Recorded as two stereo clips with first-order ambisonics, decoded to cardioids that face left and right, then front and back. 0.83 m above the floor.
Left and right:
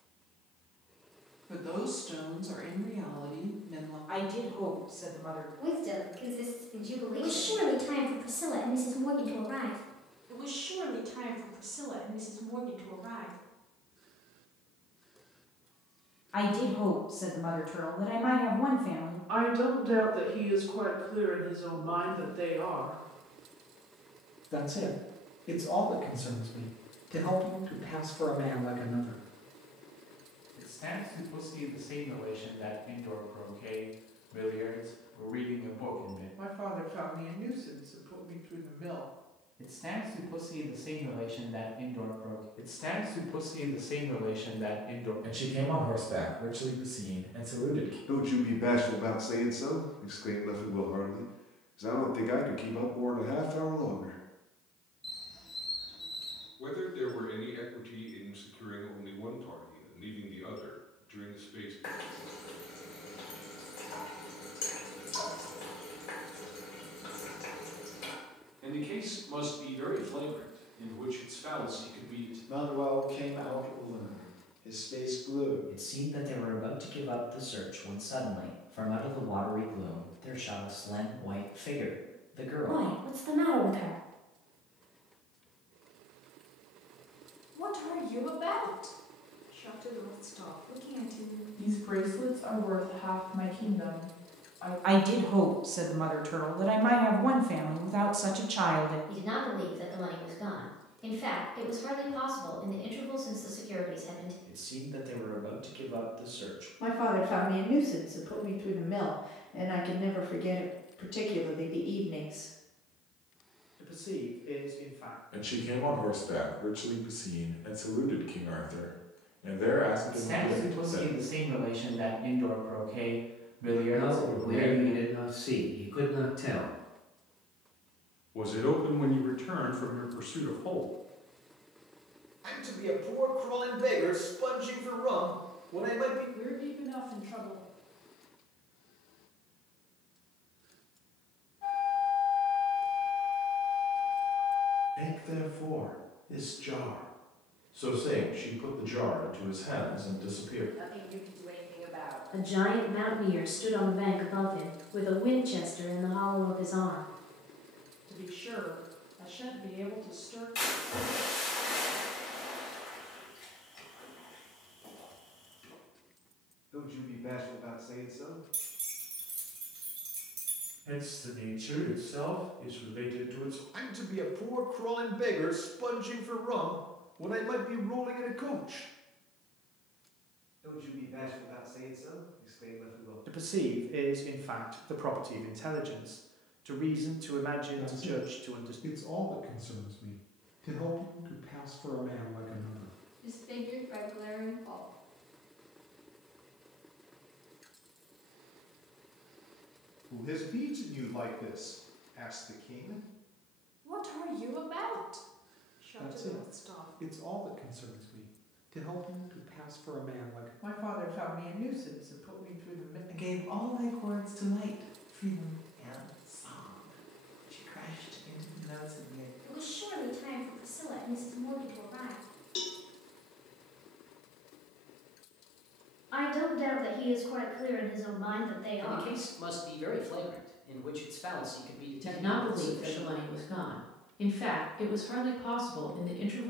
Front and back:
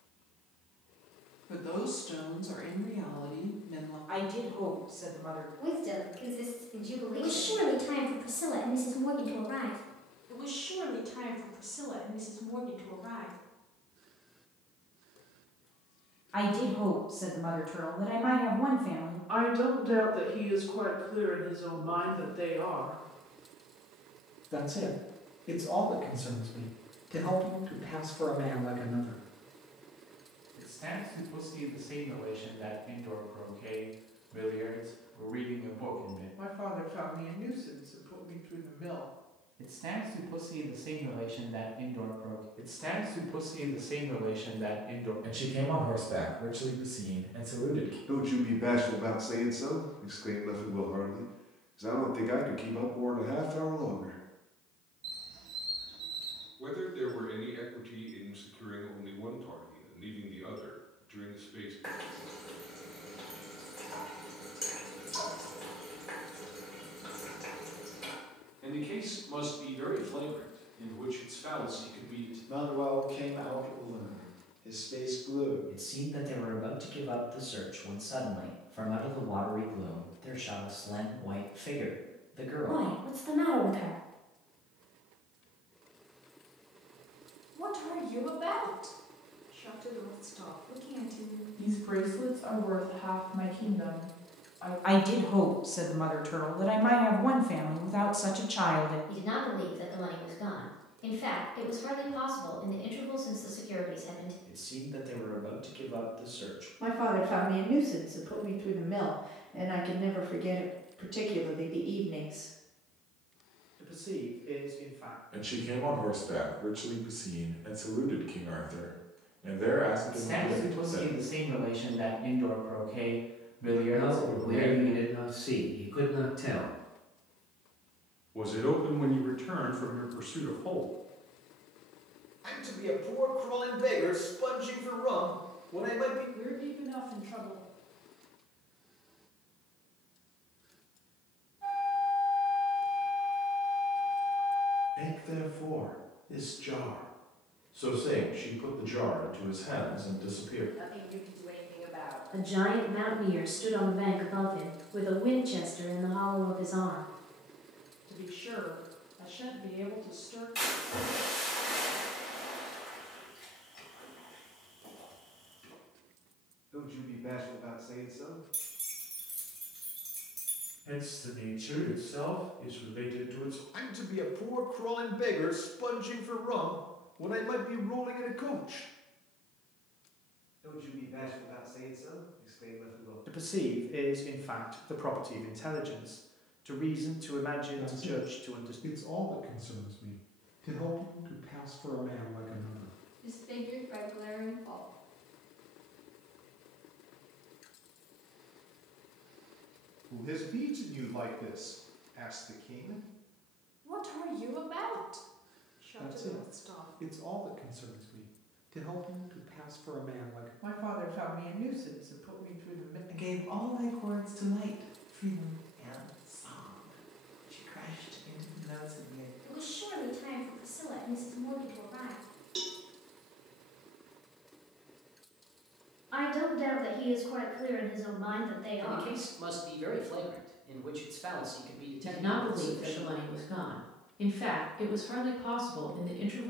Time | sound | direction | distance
1.5 | a woman speaking | 5° right | 0.9 m
4.1 | a woman speaking | 175° right | 0.9 m
5.6 | a woman speaking | 130° right | 0.9 m
7.1 | a woman speaking | 15° left | 1.0 m
10.3 | a woman speaking | 65° right | 1.0 m
16.3 | a woman speaking | 80° left | 0.5 m
19.3 | a woman speaking | 75° right | 1.8 m
24.5 | a man speaking | 45° left | 1.0 m
30.6 | a man speaking | 100° left | 1.6 m
36.4 | a woman speaking | 70° right | 0.9 m
39.6 | a man speaking | 170° right | 0.7 m
42.6 | a man speaking | 115° left | 0.9 m
45.2 | a man speaking | 140° right | 0.7 m
48.1 | a man speaking | 80° left | 0.6 m
55.0 | a squeak | 170° left | 0.6 m
56.6 | a man speaking | 75° left | 1.9 m
61.8 | a running tap | 85° left | 1.5 m
68.6 | a man speaking | 75° right | 1.5 m
72.5 | a man speaking | 70° left | 1.4 m
75.7 | a man speaking | 80° left | 1.7 m
82.7 | a woman speaking | 95° right | 0.9 m
87.5 | a woman speaking | 100° left | 0.9 m
91.6 | a woman speaking | 60° left | 1.9 m
94.8 | a woman speaking | 70° right | 0.5 m
99.1 | a woman speaking | 5° left | 1.1 m
104.5 | a man speaking | 105° right | 1.0 m
106.8 | a woman speaking | 90° left | 1.3 m
113.8 | a man speaking | 105° left | 1.2 m
115.3 | a man speaking | 100° left | 1.0 m
120.0 | a man speaking | 105° right | 1.6 m
123.9 | a man speaking | 60° left | 1.5 m
128.3 | a man speaking | 80° left | 0.7 m
132.4 | a man speaking | 95° right | 1.0 m
136.3 | a woman speaking | 80° left | 0.8 m
141.6 | a flute | 85° left | 1.1 m
145.0 | a man speaking | 45° left | 1.2 m
150.7 | a woman speaking | 80° right | 1.6 m
152.3 | a woman speaking | 75° left | 1.3 m
158.1 | a woman speaking | 10° left | 0.6 m
160.6 | a splash | 70° left | 1.8 m
166.7 | a man speaking | 105° left | 1.8 m
168.5 | keys jangling | 100° right | 1.3 m
170.8 | a man speaking | 60° right | 1.8 m
173.7 | a man speaking | 15° right | 0.5 m
180.6 | a man speaking | 25° right | 1.4 m
183.3 | a man speaking | 80° right | 0.5 m
187.8 | a man speaking | 55° left | 0.5 m
193.2 | a woman speaking | 70° left | 1.8 m
200.1 | a man speaking | 150° left | 0.8 m
203.8 | a woman speaking | 135° right | 0.6 m
206.0 | a man speaking | 135° right | 0.5 m
210.6 | a woman speaking | 170° left | 0.7 m
213.1 | a woman speaking | 45° left | 0.7 m
219.4 | a woman speaking | 60° left | 1.9 m
222.6 | a cowbell | 115° left | 0.5 m
226.1 | a woman speaking | 105° left | 1.7 m
228.8 | a man speaking | 125° left | 0.8 m
232.0 | a woman speaking | 40° left | 0.7 m